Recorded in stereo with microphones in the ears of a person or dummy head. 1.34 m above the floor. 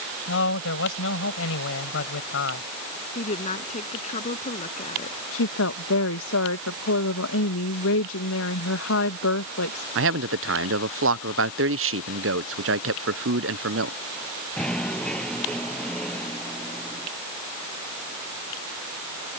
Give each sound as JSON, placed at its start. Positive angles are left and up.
{"t": 0.3, "sound": "a man speaking", "side_deg": 80}
{"t": 3.1, "sound": "a woman speaking", "side_deg": 35}
{"t": 5.3, "sound": "a woman speaking", "side_deg": 80}
{"t": 9.9, "sound": "a man speaking", "side_deg": -55}
{"t": 14.6, "sound": "knocking", "side_deg": 5}